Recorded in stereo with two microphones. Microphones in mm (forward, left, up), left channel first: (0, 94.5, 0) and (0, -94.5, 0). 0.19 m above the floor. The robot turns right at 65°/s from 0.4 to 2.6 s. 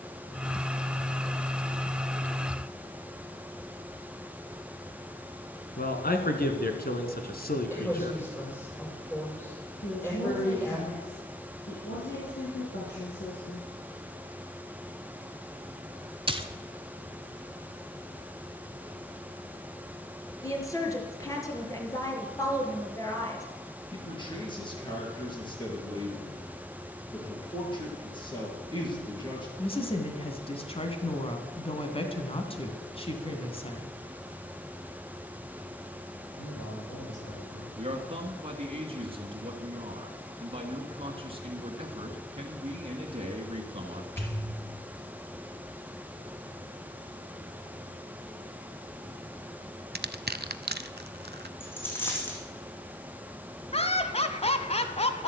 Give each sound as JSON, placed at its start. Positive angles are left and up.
{"t": 5.8, "sound": "a man speaking", "side_deg": 55, "distance_m": 1.7}
{"t": 7.7, "sound": "a woman speaking", "side_deg": 15, "distance_m": 6.5}
{"t": 9.8, "sound": "a woman speaking", "side_deg": 60, "distance_m": 3.0}
{"t": 16.3, "sound": "a splash", "side_deg": -30, "distance_m": 0.8}
{"t": 20.4, "sound": "a woman speaking", "side_deg": 15, "distance_m": 3.0}
{"t": 23.9, "sound": "a man speaking", "side_deg": 25, "distance_m": 4.5}
{"t": 29.6, "sound": "a woman speaking", "side_deg": 30, "distance_m": 1.8}
{"t": 36.4, "sound": "a man speaking", "side_deg": 65, "distance_m": 6.5}
{"t": 37.8, "sound": "a man speaking", "side_deg": -30, "distance_m": 1.8}
{"t": 44.2, "sound": "a pop", "side_deg": 10, "distance_m": 4.0}
{"t": 50.0, "sound": "crushing", "side_deg": -60, "distance_m": 0.6}
{"t": 51.6, "sound": "a dropped coin", "side_deg": 10, "distance_m": 4.0}
{"t": 53.7, "sound": "laughter", "side_deg": 30, "distance_m": 1.2}